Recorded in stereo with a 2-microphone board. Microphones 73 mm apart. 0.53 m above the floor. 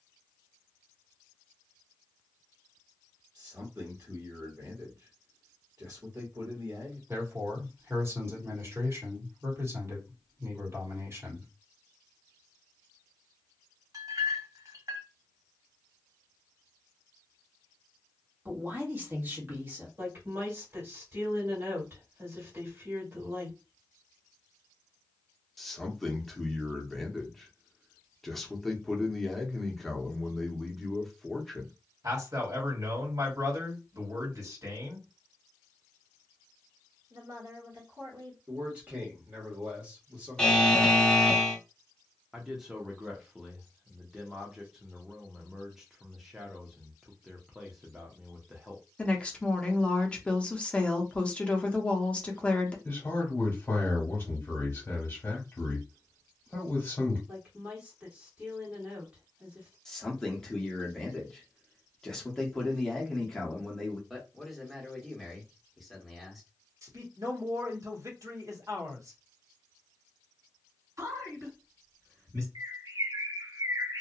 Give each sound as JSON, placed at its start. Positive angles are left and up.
{"t": 3.4, "sound": "a man speaking", "side_deg": -40, "distance_m": 1.2}
{"t": 7.1, "sound": "a man speaking", "side_deg": -35, "distance_m": 1.5}
{"t": 13.9, "sound": "a clink", "side_deg": -55, "distance_m": 1.7}
{"t": 18.4, "sound": "a man speaking", "side_deg": -30, "distance_m": 1.3}
{"t": 20.0, "sound": "a woman speaking", "side_deg": -25, "distance_m": 1.8}
{"t": 25.6, "sound": "a man speaking", "side_deg": 0, "distance_m": 0.8}
{"t": 32.0, "sound": "a man speaking", "side_deg": -55, "distance_m": 1.6}
{"t": 37.1, "sound": "a woman speaking", "side_deg": -50, "distance_m": 1.4}
{"t": 38.5, "sound": "a man speaking", "side_deg": -25, "distance_m": 1.1}
{"t": 40.4, "sound": "a buzzer", "side_deg": 10, "distance_m": 0.8}
{"t": 42.3, "sound": "a man speaking", "side_deg": -5, "distance_m": 0.7}
{"t": 49.0, "sound": "a woman speaking", "side_deg": 15, "distance_m": 0.7}
{"t": 52.9, "sound": "a man speaking", "side_deg": 30, "distance_m": 1.4}
{"t": 57.3, "sound": "a woman speaking", "side_deg": -20, "distance_m": 1.5}
{"t": 59.9, "sound": "a man speaking", "side_deg": 10, "distance_m": 1.0}
{"t": 64.1, "sound": "a man speaking", "side_deg": 0, "distance_m": 1.2}
{"t": 66.8, "sound": "a man speaking", "side_deg": -45, "distance_m": 1.1}
{"t": 71.0, "sound": "a man speaking", "side_deg": -45, "distance_m": 2.0}
{"t": 72.5, "sound": "a bird", "side_deg": -65, "distance_m": 1.2}